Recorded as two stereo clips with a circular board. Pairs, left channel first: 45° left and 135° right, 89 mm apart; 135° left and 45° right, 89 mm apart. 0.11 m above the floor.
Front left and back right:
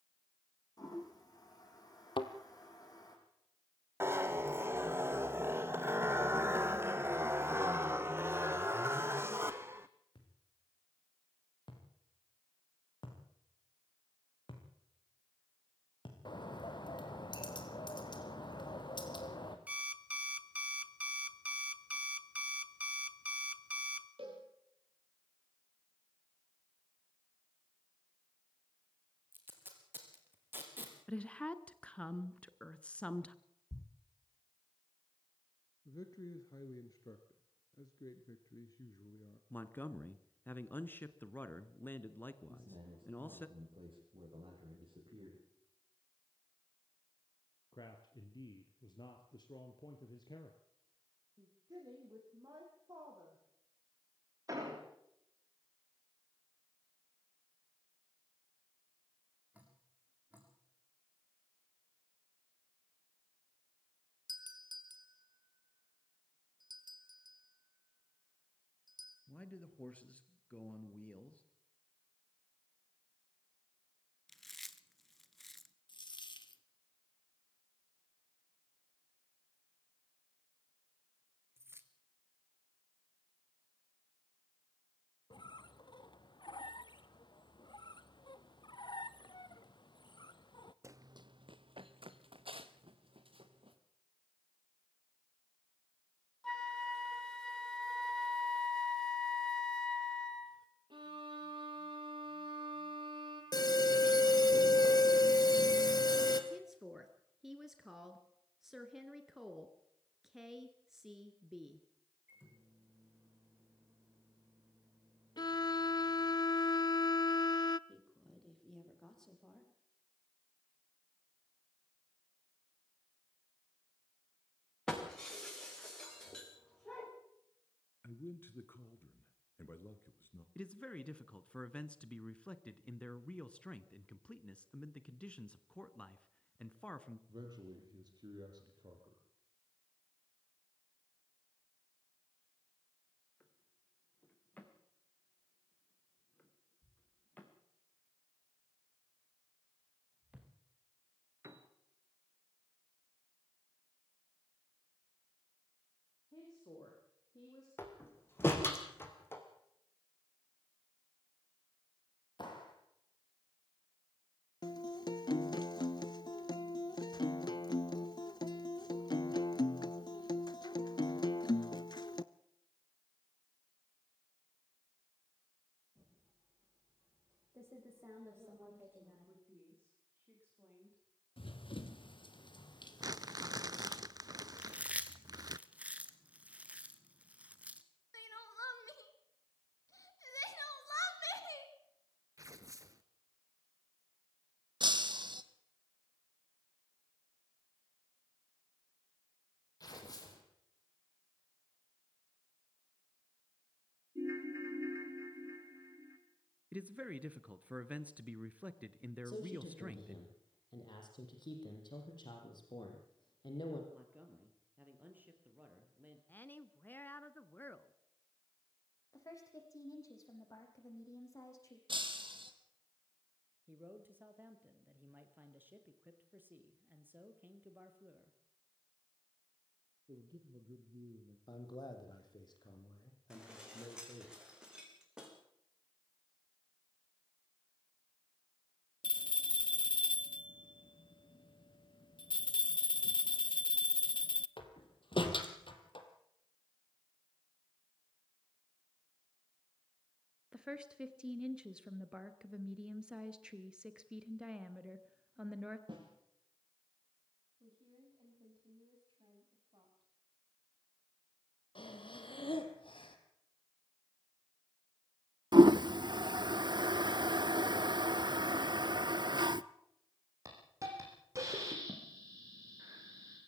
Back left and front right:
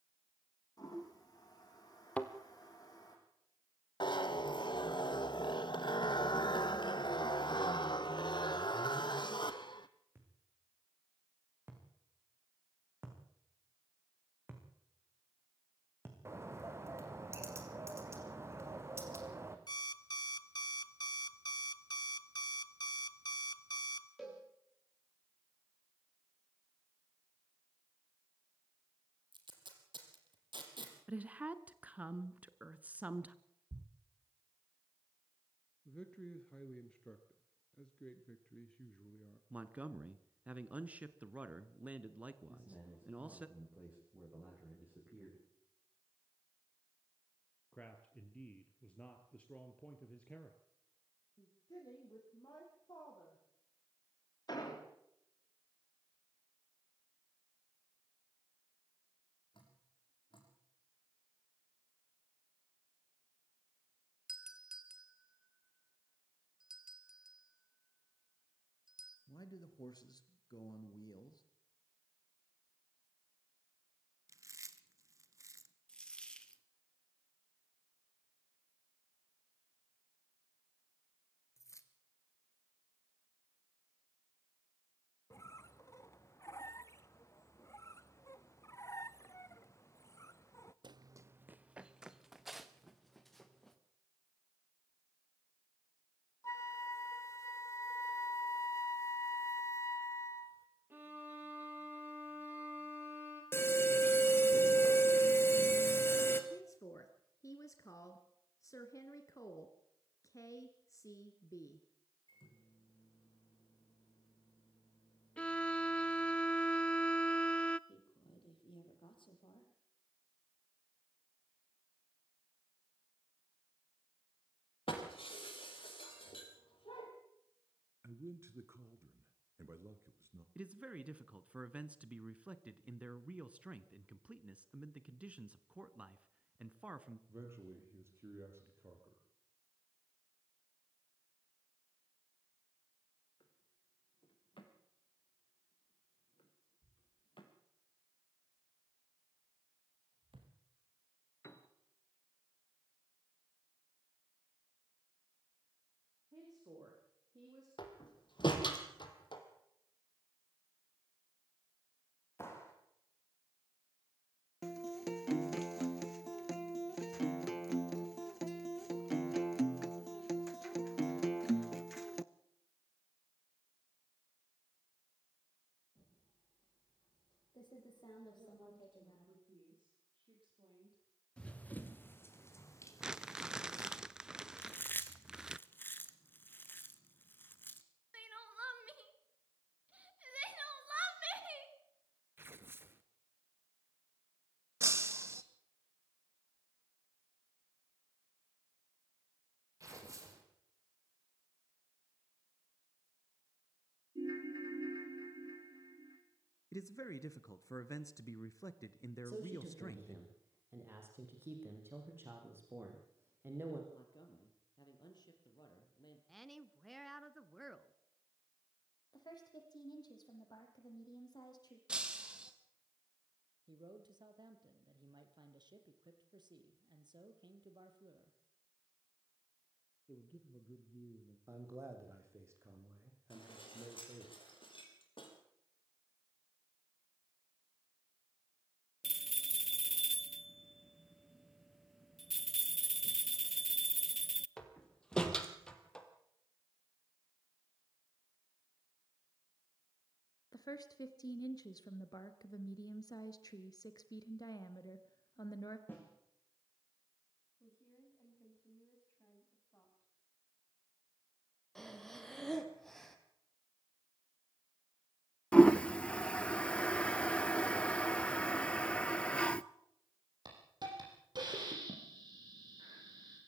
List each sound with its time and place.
0.8 s a toilet flushing: 90° left, 6 m
2.2 s a thud: 60° left, 1.7 m
4.0 s a zipper: 165° left, 1.1 m
10.2 s a thud: 20° left, 5 m
16.2 s a bird: 15° left, 2.5 m
19.7 s an alarm clock: 155° left, 1.1 m
24.2 s a cowbell: 130° right, 7.5 m
29.3 s tape being pulled: 65° right, 4.5 m
31.1 s a woman speaking: 5° right, 1.1 m
33.7 s a thud: 5° right, 1.8 m
35.9 s a man speaking: 60° left, 1.5 m
39.5 s a man speaking: 10° left, 1.2 m
42.5 s a man speaking: 125° right, 8 m
47.7 s a man speaking: 60° left, 1.9 m
51.4 s a woman speaking: straight behind, 6 m
54.5 s an explosion: 175° left, 6.5 m
59.5 s dripping: 155° left, 7 m
64.3 s a doorbell: 125° right, 2.5 m
69.3 s a man speaking: 120° left, 2 m
74.3 s chewing: 40° right, 1.1 m
75.9 s a dropped coin: 55° left, 1.4 m
81.6 s keys jangling: 175° left, 1.6 m
85.3 s a squeak: 80° left, 0.8 m
90.8 s running footsteps: 75° right, 0.6 m; by 93.8 s 140° right, 3 m
96.4 s a flute: 125° left, 2.0 m
100.9 s a violin: 110° right, 5 m
103.5 s an alarm: 75° left, 2 m
106.5 s a woman speaking: 145° left, 1.8 m
112.3 s a microwave: 160° left, 7 m
115.4 s a violin: 60° left, 0.5 m
117.9 s a woman speaking: 130° left, 5 m
124.9 s breaking glass: 130° left, 6 m
128.0 s a man speaking: 5° right, 1.9 m
130.6 s a man speaking: straight ahead, 1.1 m
137.3 s a man speaking: 105° right, 3.5 m
143.4 s a drawer: 120° left, 3.5 m
146.8 s a thud: 60° right, 3 m
151.4 s a piano: straight behind, 2 m
156.3 s a woman speaking: straight ahead, 7 m
157.8 s a door slam: 110° left, 3.5 m
162.4 s a clap: 75° left, 4.5 m
164.6 s a guitar: 45° left, 0.6 m
175.9 s typing on a keyboard: 165° left, 6.5 m
178.3 s a woman speaking: 65° right, 9.5 m
181.4 s running footsteps: 55° left, 2.5 m; by 184.0 s 90° left, 4 m
183.0 s crumpling: 125° right, 0.5 m
184.6 s chewing: 170° left, 1.5 m
188.1 s crying: 20° left, 1.5 m
192.4 s tearing paper: 100° right, 1.0 m
194.8 s breaking glass: 105° right, 1.2 m
199.8 s tearing paper: 5° left, 4.5 m
204.2 s a ringtone: 80° right, 3 m
206.7 s a man speaking: 160° left, 1.4 m
209.2 s a man speaking: 15° left, 4.5 m
213.9 s a man speaking: 160° left, 3.5 m
216.3 s a woman speaking: 50° left, 1.1 m
219.1 s a woman speaking: 100° left, 5.5 m
221.9 s breaking glass: 125° right, 2.5 m
223.7 s a man speaking: 65° right, 3 m
230.1 s a man speaking: 160° right, 2.5 m
231.5 s a man speaking: 15° left, 4.5 m
233.3 s dishes clattering: 145° left, 5 m
239.0 s a bell: 45° left, 0.5 m
244.6 s a door slam: 55° left, 2.5 m
250.5 s a woman speaking: 150° left, 2.0 m
255.9 s a snare drum: 155° right, 7.5 m
257.6 s a woman speaking: 165° right, 8 m
261.8 s breathing: 50° left, 2.5 m
265.5 s a toilet flushing: 150° right, 0.6 m
270.4 s a hiss: 80° right, 7.5 m